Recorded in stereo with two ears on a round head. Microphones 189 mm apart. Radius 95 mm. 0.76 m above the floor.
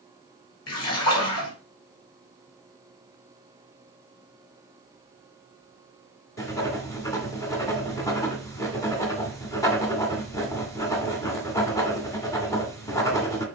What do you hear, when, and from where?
0.7 s a splash: 80° left, 3 m
6.4 s writing: 15° left (ahead or behind), 1.8 m